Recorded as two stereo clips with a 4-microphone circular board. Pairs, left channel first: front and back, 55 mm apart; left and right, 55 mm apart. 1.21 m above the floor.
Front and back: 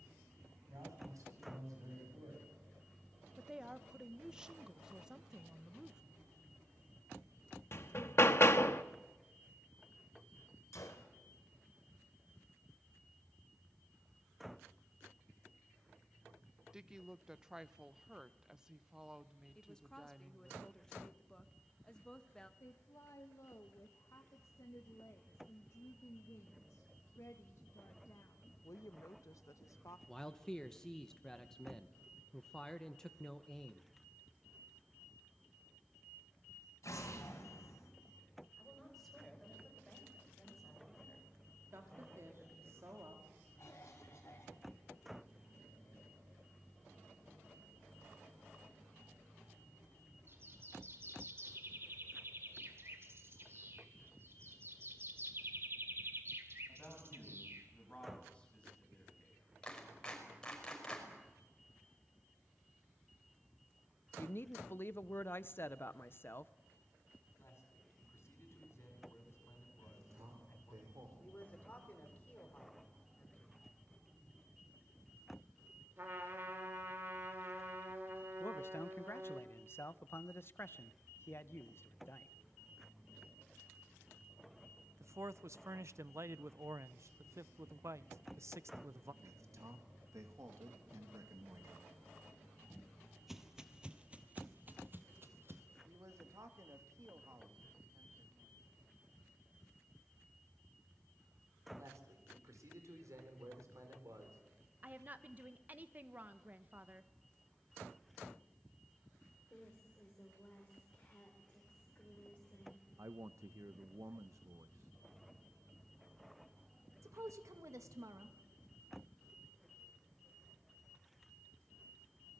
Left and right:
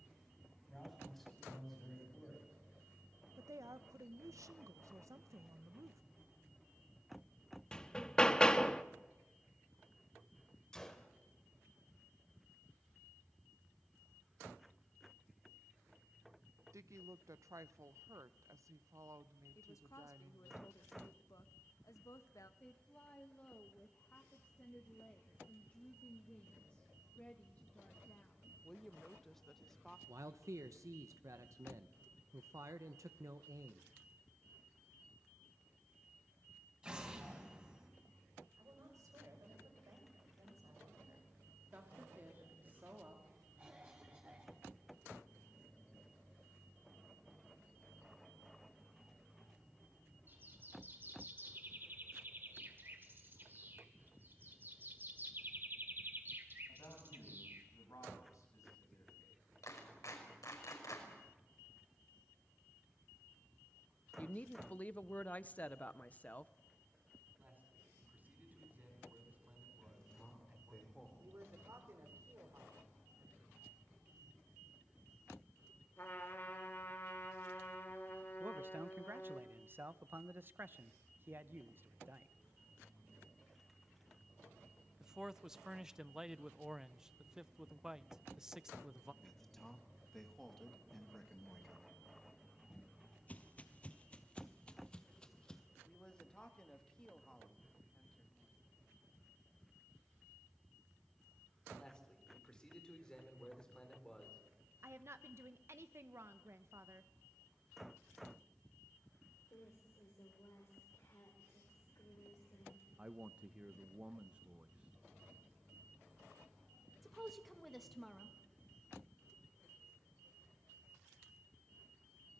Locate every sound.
0.7 s a man speaking: 175° left, 7 m
3.4 s a woman speaking: 105° right, 1.0 m
7.7 s hammering: 15° left, 0.9 m
10.7 s a gunshot: 10° left, 2.5 m
16.7 s a woman speaking: 100° right, 0.8 m
19.6 s a woman speaking: 80° left, 1.6 m
22.6 s a woman speaking: 25° left, 1.4 m
28.6 s a woman speaking: 5° left, 0.8 m
30.1 s a man speaking: 80° right, 0.9 m
36.8 s an explosion: 20° right, 3.5 m
38.6 s a woman speaking: 85° right, 5.5 m
41.7 s a woman speaking: 145° right, 2 m
43.6 s a cough: 35° right, 2.5 m
50.3 s a bird: 140° right, 2 m
56.7 s a man speaking: 70° left, 7 m
59.6 s a clap: 75° left, 5.5 m
64.2 s a woman speaking: 35° left, 0.7 m
67.4 s a man speaking: 35° right, 5 m
69.8 s a man speaking: 165° left, 4 m
71.2 s a man speaking: 60° right, 5 m
76.0 s a trumpet: 135° left, 2.5 m
78.4 s a man speaking: 40° right, 0.8 m
85.0 s a man speaking: 170° right, 0.5 m
89.2 s a man speaking: 175° left, 2.0 m
92.7 s footsteps: 70° left, 1.3 m; by 95.6 s 160° left, 1.8 m
95.8 s a man speaking: 165° left, 2 m
101.8 s a man speaking: 165° left, 4 m
104.8 s a woman speaking: 125° right, 1.3 m
109.5 s a woman speaking: 70° left, 4 m
113.0 s a man speaking: 160° right, 0.6 m
117.0 s a woman speaking: straight behind, 1.9 m